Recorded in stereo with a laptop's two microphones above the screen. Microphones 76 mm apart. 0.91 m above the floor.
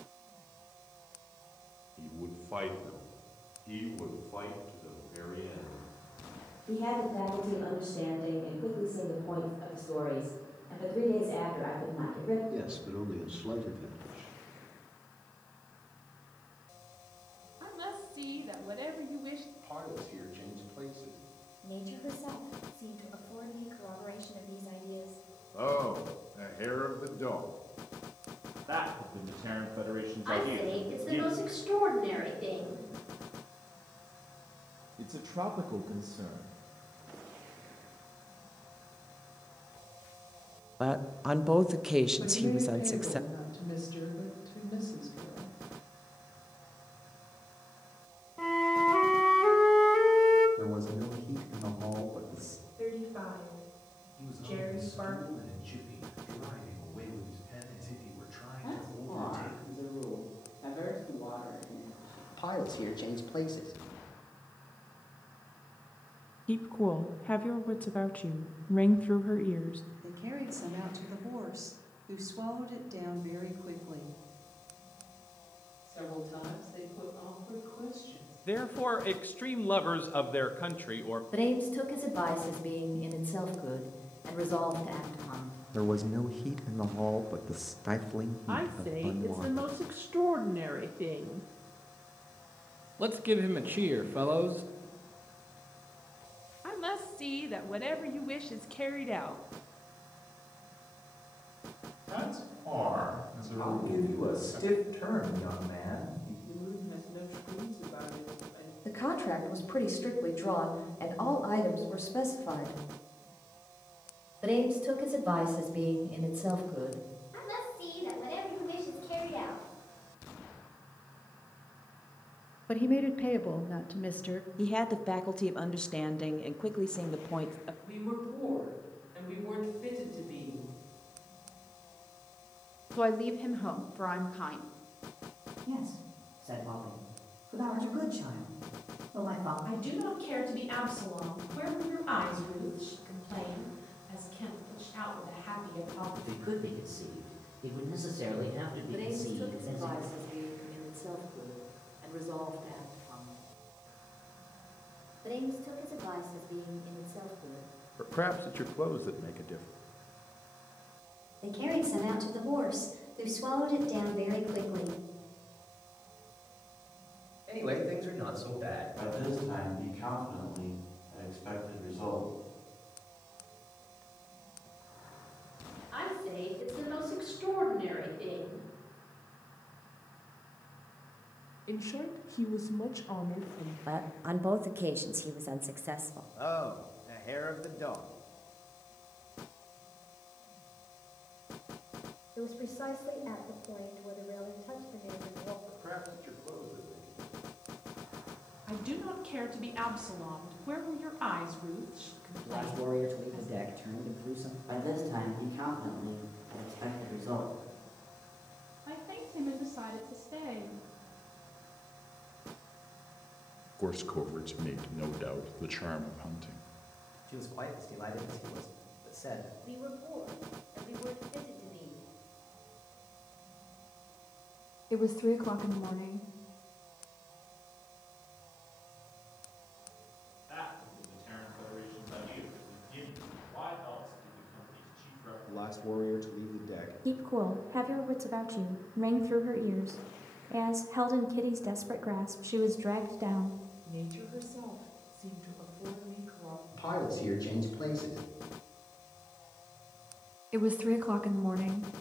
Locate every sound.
2.0 s a man speaking: 35° right (ahead or behind), 1.1 m; by 5.9 s 35° left (ahead or behind), 2.5 m
6.7 s a woman speaking: 20° left (ahead or behind), 2.5 m
12.5 s a man speaking: 15° right (ahead or behind), 2.5 m
17.6 s a woman speaking: 70° right (ahead or behind), 1.1 m
19.6 s a man speaking: 30° right (ahead or behind), 4.5 m
21.6 s a woman speaking: 45° left (ahead or behind), 1.9 m
25.5 s a man speaking: 35° left (ahead or behind), 1.0 m
28.7 s a man speaking: 55° right (ahead or behind), 1.2 m
30.2 s a woman speaking: 10° right (ahead or behind), 4 m
35.0 s a man speaking: 60° right (ahead or behind), 0.6 m
40.8 s a woman speaking: 5° right (ahead or behind), 0.5 m
42.2 s a woman speaking: 60° left (ahead or behind), 2.0 m
48.4 s a flute: 5° left (ahead or behind), 1.2 m
50.6 s a man speaking: 45° right (ahead or behind), 2.5 m
52.8 s a woman speaking: 15° right (ahead or behind), 3.5 m
54.2 s a man speaking: 5° right (ahead or behind), 3.5 m
58.6 s a man speaking: 65° left (ahead or behind), 1.9 m
62.3 s a man speaking: 70° left (ahead or behind), 1.2 m
66.5 s a woman speaking: 15° left (ahead or behind), 0.6 m
70.0 s a woman speaking: 45° right (ahead or behind), 1.4 m
75.9 s a woman speaking: 50° left (ahead or behind), 5 m
78.5 s a man speaking: 25° left (ahead or behind), 0.6 m
81.3 s a woman speaking: 20° left (ahead or behind), 1.1 m
85.7 s a man speaking: centre (ahead or behind), 0.7 m
88.5 s a woman speaking: 30° right (ahead or behind), 0.5 m
93.0 s a man speaking: 25° right (ahead or behind), 0.7 m
96.6 s a woman speaking: 10° left (ahead or behind), 0.5 m
102.1 s a man speaking: 55° right (ahead or behind), 5.5 m
103.6 s a man speaking: 55° left (ahead or behind), 3.5 m
106.4 s a woman speaking: 60° left (ahead or behind), 1.9 m
108.8 s a woman speaking: 35° left (ahead or behind), 1.2 m
114.4 s a woman speaking: 20° right (ahead or behind), 3.5 m
117.3 s a woman speaking: 30° left (ahead or behind), 4 m
122.7 s a woman speaking: 20° left (ahead or behind), 0.8 m
124.6 s a woman speaking: 10° left (ahead or behind), 0.6 m
127.8 s a woman speaking: 5° right (ahead or behind), 5 m
133.0 s a woman speaking: 15° left (ahead or behind), 0.7 m
135.7 s a man speaking: 70° right (ahead or behind), 2.5 m
139.7 s a woman speaking: 20° left (ahead or behind), 4 m
146.2 s a man speaking: 75° right (ahead or behind), 2 m
148.9 s a woman speaking: 30° right (ahead or behind), 3 m
155.2 s a woman speaking: 55° right (ahead or behind), 2.5 m
158.0 s a man speaking: 30° left (ahead or behind), 0.7 m
161.4 s a woman speaking: 60° right (ahead or behind), 3.5 m
167.5 s a man speaking: 55° right (ahead or behind), 5.5 m
169.0 s a man speaking: 15° left (ahead or behind), 5.5 m
175.9 s a woman speaking: 10° right (ahead or behind), 2.5 m
181.7 s a woman speaking: 45° left (ahead or behind), 1.0 m
183.9 s a woman speaking: 30° right (ahead or behind), 0.6 m
186.4 s a man speaking: 35° left (ahead or behind), 0.6 m
192.4 s a woman speaking: 45° left (ahead or behind), 1.5 m
195.7 s a man speaking: 40° right (ahead or behind), 2.5 m
198.7 s a woman speaking: 15° right (ahead or behind), 1.6 m
202.4 s a man speaking: 30° right (ahead or behind), 0.8 m
204.7 s a man speaking: 60° right (ahead or behind), 2.5 m
208.9 s a woman speaking: 50° right (ahead or behind), 1.1 m
213.8 s a man speaking: 5° left (ahead or behind), 0.7 m
217.3 s a man speaking: 40° left (ahead or behind), 1.3 m
219.6 s a woman speaking: 40° right (ahead or behind), 4.5 m
224.9 s a woman speaking: 65° left (ahead or behind), 0.7 m
230.5 s a man speaking: 10° left (ahead or behind), 5.5 m
235.5 s a man speaking: 55° left (ahead or behind), 0.9 m
237.1 s a woman speaking: 45° right (ahead or behind), 0.8 m
243.8 s a woman speaking: 50° right (ahead or behind), 3 m
246.7 s a man speaking: 65° left (ahead or behind), 3 m
250.5 s a woman speaking: 20° right (ahead or behind), 0.6 m